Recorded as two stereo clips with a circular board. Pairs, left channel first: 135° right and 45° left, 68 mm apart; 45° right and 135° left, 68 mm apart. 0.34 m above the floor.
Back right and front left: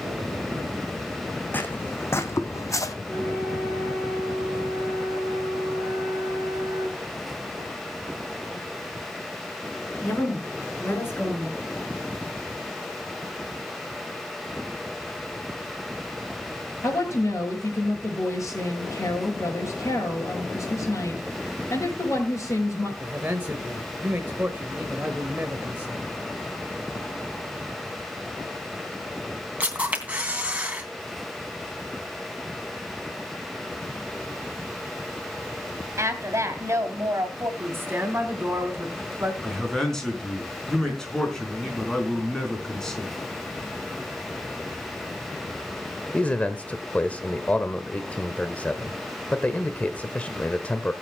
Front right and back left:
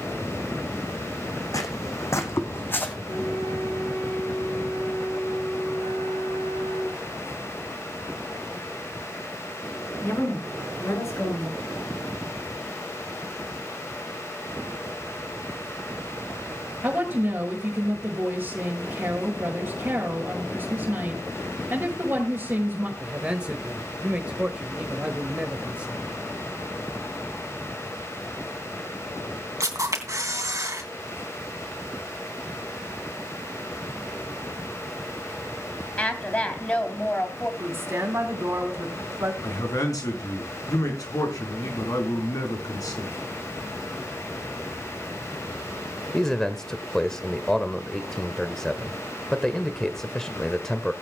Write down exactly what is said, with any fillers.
Yum, let us go. I want to know if you can let the boys sing Carol, Brothers, Carol on Christmas night, and if the one who sings must... I have answered them. You may torture me, but I will never consent. After that, no moral fork. Please stand by the door with a... I have answered you. You may torture me, but I will never consent. These events took place in the autumn of eighteen thirty-seven, but they indicate sufficiently the temper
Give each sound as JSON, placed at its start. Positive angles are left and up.
{"t": 1.5, "sound": "footsteps", "azimuth_deg": -75, "distance_m": 1.5}
{"t": 3.1, "sound": "a flute", "azimuth_deg": -50, "distance_m": 8.5}
{"t": 10.0, "sound": "a woman speaking", "azimuth_deg": -85, "distance_m": 5.5}
{"t": 16.8, "sound": "a woman speaking", "azimuth_deg": -165, "distance_m": 5.5}
{"t": 23.0, "sound": "a man speaking", "azimuth_deg": 80, "distance_m": 1.0}
{"t": 29.6, "sound": "a camera shutter", "azimuth_deg": 110, "distance_m": 2.5}
{"t": 36.0, "sound": "a woman speaking", "azimuth_deg": 20, "distance_m": 2.5}
{"t": 37.6, "sound": "a woman speaking", "azimuth_deg": 90, "distance_m": 3.0}
{"t": 39.4, "sound": "a man speaking", "azimuth_deg": -55, "distance_m": 4.0}
{"t": 46.1, "sound": "a man speaking", "azimuth_deg": -115, "distance_m": 1.0}